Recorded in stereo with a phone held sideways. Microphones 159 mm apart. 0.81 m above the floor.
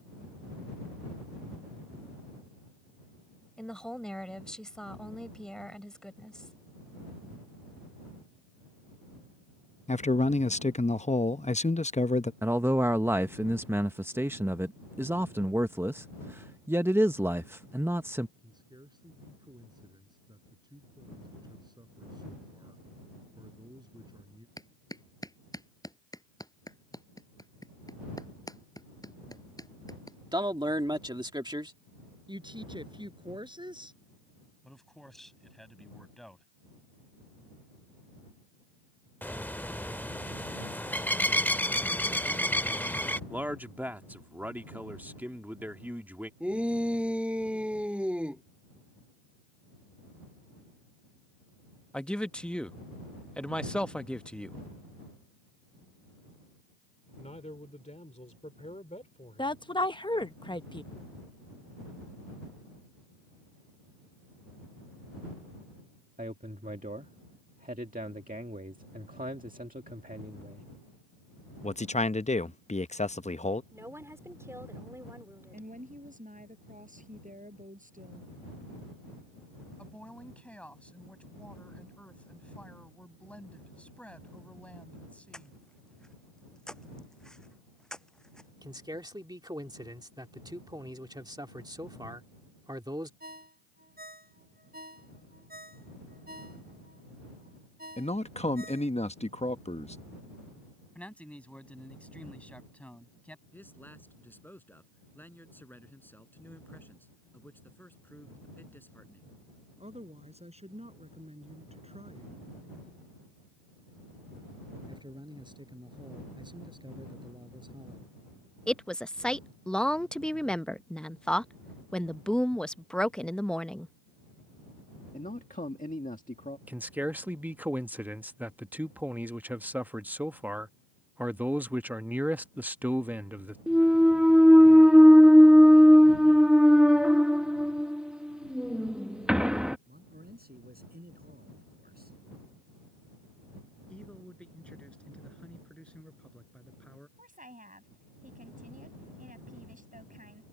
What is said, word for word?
In the whole narrative, she saw only Pierre and his goodness. After running a stick in the hole, I soon discovered that, that although our life in this manifestation of it is often worthless, yet it is life, and not simple. It can scarcely be coincidence that the two poems which have suffered so far are those which are new. Donald learned much of the scriptures. You teach a few courses? But of course, it had to be worked out. Large bats of ruddy color skimmed with their huge wings. Ooh. I give it to you, and myself I give to you. Neither would the damsels prepare a bed for him. That's what I heard, cried people. I opened my door, headed down the gangways, and climbed the central companionway. What's he trying to do? Be excessively holy? No one has been killed and only one wounded. And when he was nigh the cross, he there abode still. A boiling chaos in which water and earth and fire were blended, spread over land and sea. It can scarcely be coincidence that the two ponies which have suffered so far are those. And not come any nasty croppers. Pronouncing these words in an extremely sharp tone, he kept... This last disposed of, Lanyard surrendered himself to new impressions, of which the first proved a bit disheartening. Otherwise, I should not recommend you to try it. After running a stick in the hole, I soon discovered that the log was hollow. It was a sight long to be remembered, Nan thought, when the boom was broken in the morning. And not come any nasty crop. Can scarcely be coincidence that the two ponies which have suffered so far are those which are nearest the stove end of the... Montmorency was in it all, of course. Evil would be introduced into the honey-producing republic by the power... Of course I have, he continued, in a peevish though kind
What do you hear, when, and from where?
3.6 s a woman speaking: 5° left (ahead or behind)
9.9 s a man speaking: 45° left (ahead or behind)
12.4 s a man speaking: 15° right (ahead or behind)
18.4 s a man speaking: 25° right (ahead or behind)
24.6 s a clap: 25° left (ahead or behind)
30.3 s a man speaking: 30° right (ahead or behind)
32.3 s a woman speaking: 30° right (ahead or behind)
34.6 s a man speaking: centre (ahead or behind)
39.2 s a bird: 10° left (ahead or behind)
43.3 s a man speaking: 10° right (ahead or behind)
46.4 s a shout: 5° right (ahead or behind)
51.9 s a man speaking: 5° left (ahead or behind)
57.2 s a man speaking: 50° left (ahead or behind)
59.4 s a woman speaking: 30° left (ahead or behind)
66.2 s a man speaking: 65° right (ahead or behind)
71.6 s a man speaking: 45° left (ahead or behind)
73.7 s a woman speaking: 15° right (ahead or behind)
75.5 s a woman speaking: 55° right (ahead or behind)
79.8 s a woman speaking: 10° left (ahead or behind)
85.3 s breathing: 5° left (ahead or behind)
88.6 s a man speaking: 25° right (ahead or behind)
93.2 s a ringtone: 80° right
98.0 s a man speaking: 45° left (ahead or behind)
101.0 s a man speaking: 10° left (ahead or behind)
103.5 s a man speaking: 10° left (ahead or behind)
109.8 s a woman speaking: 40° right (ahead or behind)
114.9 s a man speaking: 30° right (ahead or behind)
118.7 s a woman speaking: 5° left (ahead or behind)
125.1 s a man speaking: 55° left (ahead or behind)
126.7 s a man speaking: 10° right (ahead or behind)
133.7 s a clunk: 5° right (ahead or behind)
139.9 s a man speaking: 80° right
143.9 s a man speaking: 5° left (ahead or behind)
147.2 s a woman speaking: 60° right (ahead or behind)